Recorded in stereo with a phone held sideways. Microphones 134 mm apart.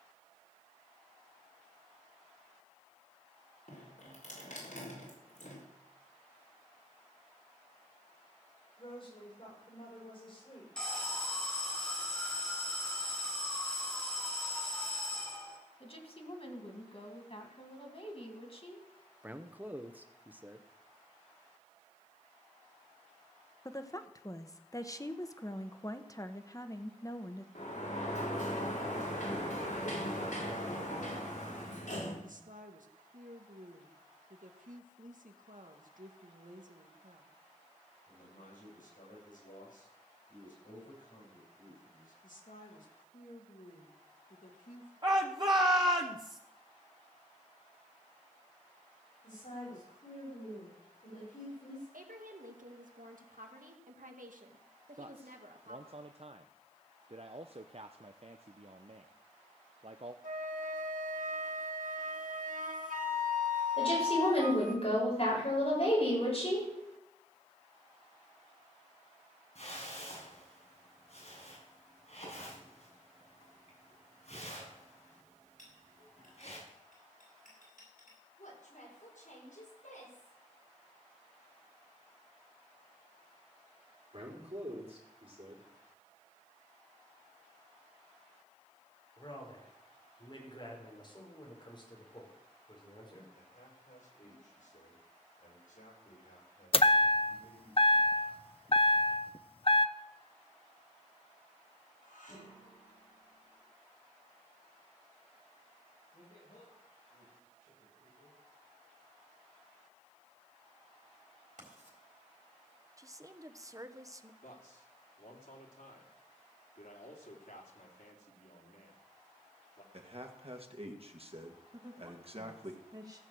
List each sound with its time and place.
3.7 s dripping: 75° left (ahead or behind), 4.5 m
8.8 s a woman speaking: 40° left (ahead or behind), 6.5 m
10.8 s an alarm: 5° left (ahead or behind), 3 m
15.8 s a woman speaking: 50° left (ahead or behind), 2 m
19.2 s a man speaking: 10° right (ahead or behind), 0.8 m
23.6 s a woman speaking: 25° left (ahead or behind), 0.9 m
27.6 s a sliding door: 70° left (ahead or behind), 4.5 m
32.2 s a woman speaking: 80° right, 1.6 m
38.1 s a man speaking: 85° left, 8 m
42.2 s a woman speaking: 80° left, 2.5 m
45.0 s a shout: 35° right (ahead or behind), 0.9 m
49.2 s a woman speaking: 90° left, 5.5 m
51.9 s a woman speaking: 80° right, 1.9 m
55.0 s a man speaking: 50° right (ahead or behind), 0.6 m
60.2 s a flute: 85° right, 1.6 m
63.8 s a woman speaking: 45° left (ahead or behind), 7 m
69.5 s a whoosh: 55° left (ahead or behind), 5 m
75.6 s a clink: 75° left (ahead or behind), 6 m
78.4 s a woman speaking: 70° left (ahead or behind), 5 m
84.1 s a man speaking: 45° right (ahead or behind), 4.5 m
89.2 s a man speaking: 35° left (ahead or behind), 4.5 m
93.3 s a man speaking: 70° left (ahead or behind), 6 m
96.7 s a chime: 45° left (ahead or behind), 0.5 m
102.0 s dishes clattering: 80° left, 6.5 m
106.1 s a man speaking: 65° left (ahead or behind), 6.5 m
111.6 s writing: 65° right (ahead or behind), 4 m
113.0 s a woman speaking: 25° right (ahead or behind), 0.9 m
114.4 s a man speaking: 80° left, 3 m
119.9 s a man speaking: 45° right (ahead or behind), 1.7 m
121.7 s a woman speaking: 30° right (ahead or behind), 2 m